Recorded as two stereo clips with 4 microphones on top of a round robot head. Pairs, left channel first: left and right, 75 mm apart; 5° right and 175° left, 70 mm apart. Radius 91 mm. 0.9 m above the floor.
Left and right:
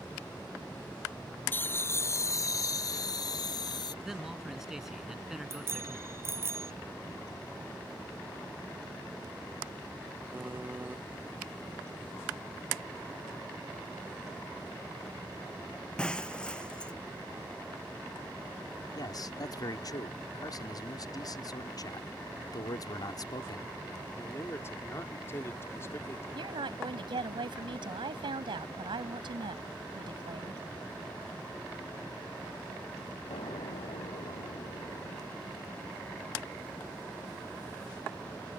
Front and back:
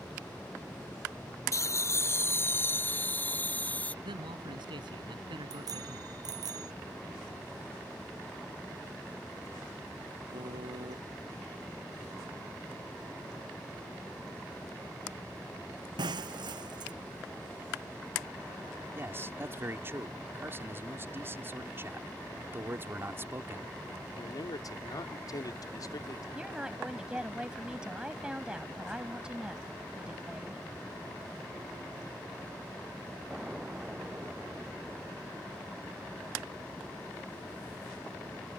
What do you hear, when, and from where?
1.5 s laughter: 30° left; by 3.9 s 65° left
4.0 s a man speaking: 175° right
5.5 s a bicycle bell: 145° right
10.3 s typing on a keyboard: 160° right
16.0 s breaking glass: 165° left
18.9 s a man speaking: 120° left
24.2 s a man speaking: 30° left
26.4 s a woman speaking: 105° right
33.3 s an explosion: 100° left